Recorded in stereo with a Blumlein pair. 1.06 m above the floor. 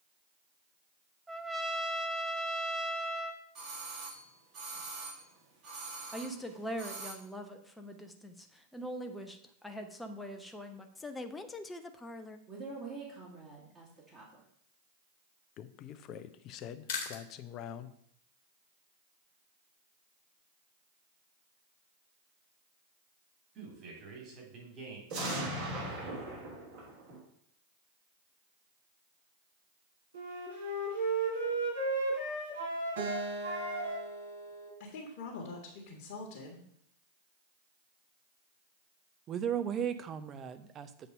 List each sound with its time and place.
1.3 s a trumpet: 10° right, 0.7 m
3.5 s a doorbell: 40° right, 3 m
6.1 s a woman speaking: 5° left, 0.9 m
10.9 s a woman speaking: 15° left, 0.6 m
12.5 s a woman speaking: 25° right, 2 m
15.6 s a man speaking: 35° left, 0.6 m
16.9 s chewing: 50° left, 1.5 m
23.6 s a man speaking: 30° right, 3.5 m
25.1 s an explosion: 45° right, 3 m
30.1 s a flute: 70° right, 3.5 m
33.0 s a guitar: 65° right, 4.5 m
34.8 s a woman speaking: 45° left, 1.5 m
39.3 s a woman speaking: 25° right, 0.6 m